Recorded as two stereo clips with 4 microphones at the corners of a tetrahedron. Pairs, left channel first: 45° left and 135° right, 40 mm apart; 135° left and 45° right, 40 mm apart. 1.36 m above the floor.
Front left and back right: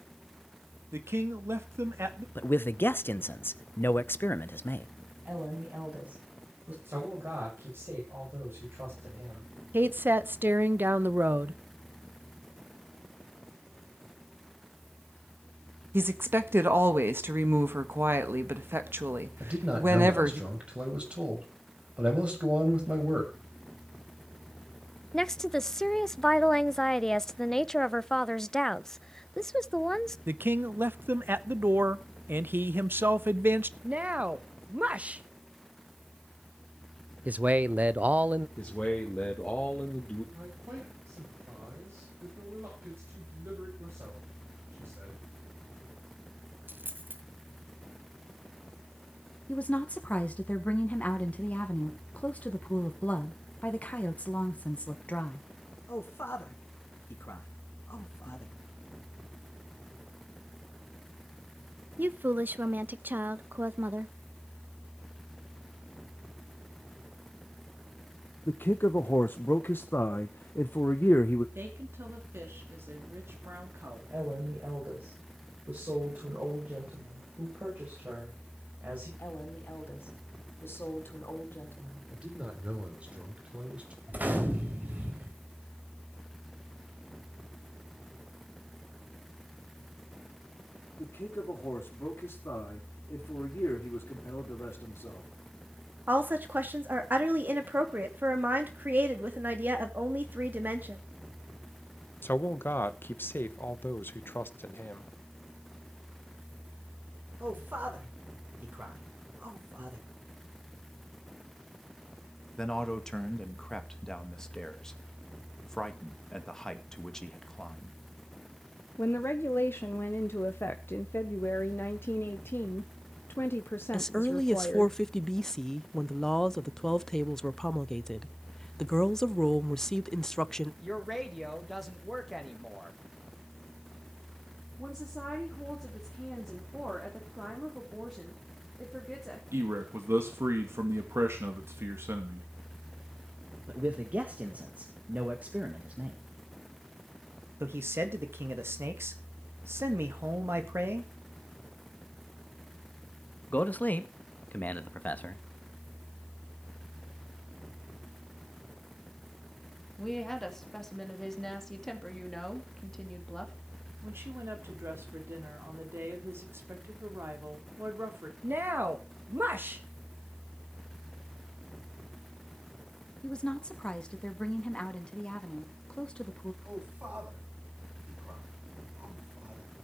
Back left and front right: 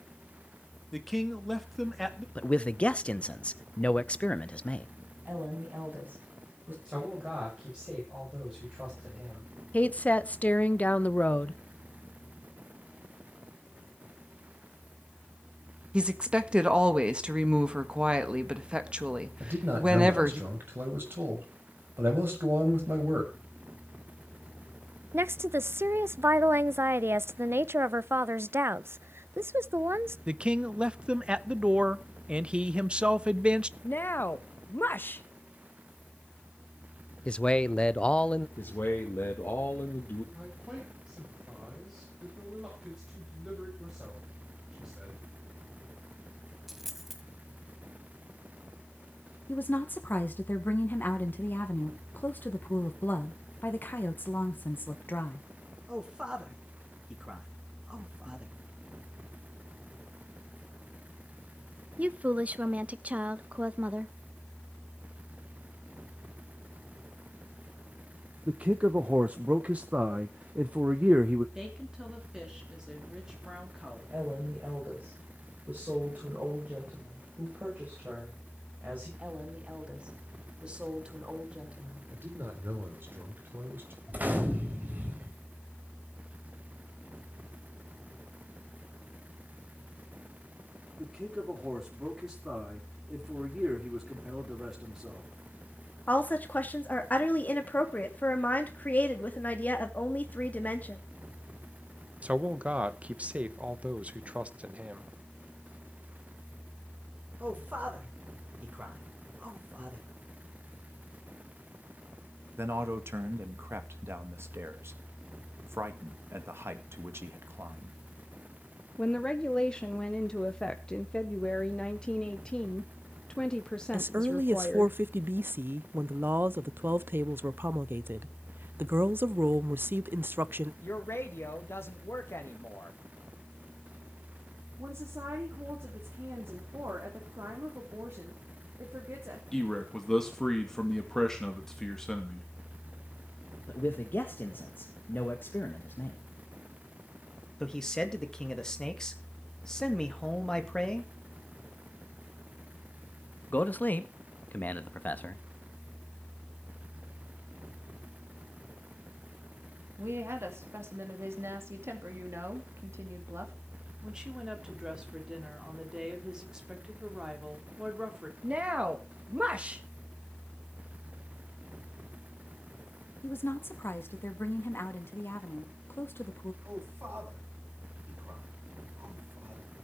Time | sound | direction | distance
0.9 | a man speaking | 135° right | 1.9 m
2.4 | a man speaking | 75° left | 0.7 m
5.2 | a woman speaking | 85° right | 8 m
6.8 | a man speaking | 105° right | 8.5 m
9.7 | a woman speaking | 170° right | 0.9 m
15.9 | a woman speaking | 110° right | 1.4 m
19.4 | a man speaking | 75° right | 6.5 m
25.1 | a woman speaking | 30° right | 0.6 m
30.3 | a man speaking | 105° right | 0.6 m
33.8 | a woman speaking | 170° left | 1.0 m
37.2 | a man speaking | 170° right | 0.6 m
38.6 | a man speaking | 110° left | 2 m
40.3 | a man speaking | 120° right | 6.5 m
46.7 | a dropped coin | 130° right | 1.7 m
49.5 | a woman speaking | 100° left | 1.5 m
55.9 | a man speaking | 25° left | 3 m
62.0 | a woman speaking | 95° right | 0.9 m
68.5 | a man speaking | 10° left | 0.7 m
71.5 | a woman speaking | 120° right | 3.5 m
74.1 | a woman speaking | 95° right | 8 m
79.2 | a woman speaking | 20° left | 4.5 m
82.1 | a man speaking | 75° right | 5 m
84.1 | a gunshot | 90° right | 3 m
91.0 | a man speaking | 30° left | 3.5 m
96.1 | a woman speaking | 175° right | 2.5 m
102.2 | a man speaking | 15° left | 1.3 m
107.4 | a man speaking | 95° right | 5.5 m
112.6 | a man speaking | 30° right | 2 m
119.0 | a woman speaking | 70° left | 0.9 m
123.9 | a woman speaking | 30° right | 0.6 m
130.8 | a man speaking | 135° left | 2 m
134.8 | a woman speaking | 50° right | 3 m
139.5 | a man speaking | 145° right | 2.5 m
143.7 | a man speaking | 175° left | 1.8 m
147.6 | a man speaking | 150° right | 2 m
153.5 | a man speaking | 90° left | 1.3 m
160.0 | a woman speaking | 35° right | 2.5 m
164.0 | a woman speaking | 115° right | 3.5 m
168.4 | a woman speaking | 100° right | 2.5 m
173.2 | a woman speaking | 110° left | 2 m
176.6 | a man speaking | 80° right | 8 m